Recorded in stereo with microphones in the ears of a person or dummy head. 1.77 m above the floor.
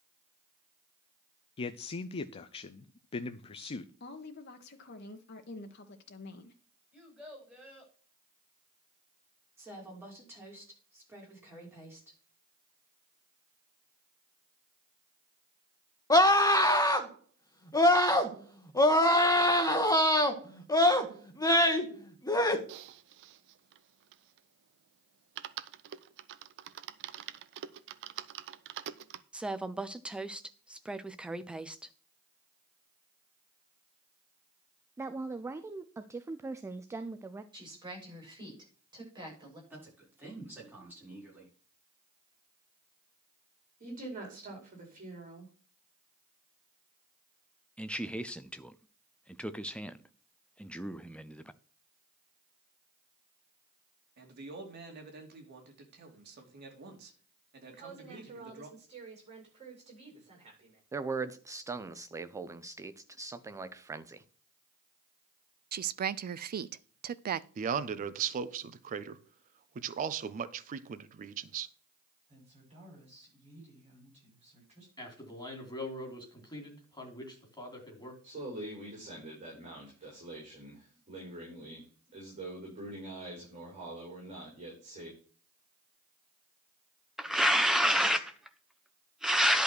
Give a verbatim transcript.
He had seen the abduction, been in pursuit. All LibriVox recordings are in the public domain. You go, girl. Serve on buttered toast, spread with curry paste. Ah! Ah! Ah! Ah! Nee! Nee! Serve on buttered toast, spread with curry paste. That while the writing of different persons done with a rec- She sprang to her feet, took back the lip. That's a good thing, said Coniston eagerly. He did not stop for the funeral. And she hastened to him, and took his hand, and drew him into the... And the old man evidently wanted to tell him something at once, and had come to meet him in the drop. Mysterious rent proves to be this unhappy man. Their words stung the slave-holding states to something like frenzy. She sprang to her feet, took back... Beyond it are the slopes of the crater, which are also much frequented regions. Then Sir Darus yede unto Sir Tristram. After the line of railroad was completed, upon which the father had worked... Slowly we descended that Mount of Desolation, lingeringly, as though the brooding eyes of Norhala were not yet sated.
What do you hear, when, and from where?
1.6 s a man speaking: 35° left (ahead or behind), 0.5 m
4.0 s a woman speaking: 60° left (ahead or behind), 1.6 m
6.9 s a child speaking: 5° right (ahead or behind), 7 m
9.6 s a woman speaking: 10° right (ahead or behind), 6 m
16.1 s a scream: 25° left (ahead or behind), 1.6 m
22.7 s typing on a keyboard: 60° right (ahead or behind), 0.8 m
29.3 s a woman speaking: centre (ahead or behind), 0.8 m
35.0 s a woman speaking: 10° right (ahead or behind), 0.6 m
37.5 s a woman speaking: 20° right (ahead or behind), 7 m
39.7 s a man speaking: 5° right (ahead or behind), 6.5 m
43.8 s a woman speaking: 40° right (ahead or behind), 5 m
47.8 s a man speaking: 5° left (ahead or behind), 0.6 m
54.2 s a man speaking: 55° right (ahead or behind), 3 m
57.7 s a woman speaking: 30° right (ahead or behind), 7.5 m
60.9 s a man speaking: 10° right (ahead or behind), 0.8 m
65.7 s a woman speaking: 45° right (ahead or behind), 0.6 m
67.5 s a man speaking: 45° right (ahead or behind), 1.0 m
72.3 s a woman speaking: 30° right (ahead or behind), 8.5 m
75.0 s a man speaking: 25° left (ahead or behind), 4 m
78.2 s a man speaking: 35° right (ahead or behind), 5.5 m
87.2 s tearing paper: centre (ahead or behind), 0.8 m